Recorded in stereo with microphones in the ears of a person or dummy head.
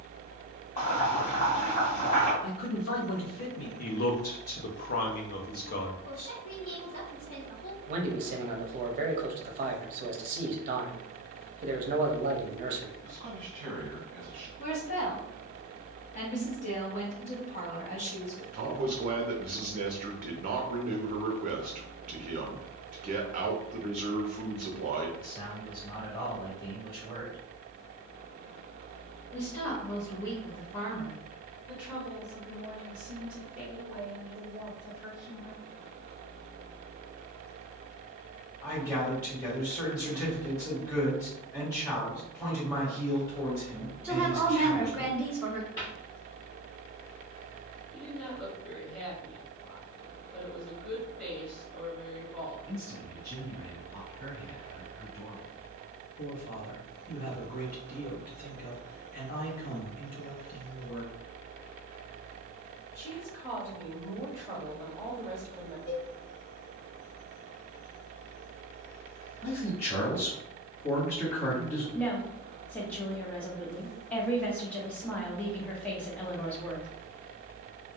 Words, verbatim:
I couldn't find one to fit me. He looked to the priming of his gun. Well, check renaming up and spin the whole. Wendy was sitting on the floor very close to the fire so as to see it dying, for there was no other light in the nursery. The Scottish Terrier has a sh- Where's Belle? And Missus Dale went into the parlor as she was with Tom was glad that Missus Nestor did not renew her request to him to get out the reserve food supply. The sound was not at all like the English word. We stopped most a week with the farmer. The troubles of the morning seemed to fade away under the warmth of her humor. I gathered together certain certificates of goods and chows, pointed my heel towards him. To have all manner of grandees for her. He did not look very happy, but it was a good face or a merry fall. Instantly, Ginny ran and popped her head under her doorway. Poor father, you have a great deal to think of, and I come interrupting your work. She has caused you more trouble than all the rest of her members. I think Charles or Mister Carton does... No, said Julia resolutely, every vestige of a smile leaving her face at Eleanor's words.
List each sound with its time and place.
0.8 s boiling: 35° left (ahead or behind), 1.4 m
2.4 s a man speaking: 80° left, 1.3 m
3.8 s a man speaking: 50° left (ahead or behind), 0.6 m
6.0 s a woman speaking: 60° left (ahead or behind), 1.0 m
7.9 s a man speaking: 40° right (ahead or behind), 0.5 m
13.0 s a man speaking: 50° right (ahead or behind), 0.8 m
14.6 s a woman speaking: 40° left (ahead or behind), 0.7 m
18.5 s a man speaking: 40° right (ahead or behind), 0.6 m
25.2 s a man speaking: 20° left (ahead or behind), 1.4 m
29.3 s a woman speaking: 15° left (ahead or behind), 0.6 m
31.7 s a woman speaking: 5° right (ahead or behind), 1.0 m
38.6 s a man speaking: 20° left (ahead or behind), 1.4 m
44.0 s a woman speaking: 10° right (ahead or behind), 0.8 m
45.8 s a cupboard door: 25° left (ahead or behind), 1.2 m
47.9 s a woman speaking: 5° left (ahead or behind), 1.3 m
52.7 s a man speaking: 20° left (ahead or behind), 1.6 m
56.2 s a man speaking: 50° left (ahead or behind), 0.8 m
63.0 s a woman speaking: 15° right (ahead or behind), 0.7 m
65.9 s a cowbell: 55° left (ahead or behind), 0.6 m
69.4 s a man speaking: 40° left (ahead or behind), 1.4 m
71.9 s a woman speaking: 10° left (ahead or behind), 0.6 m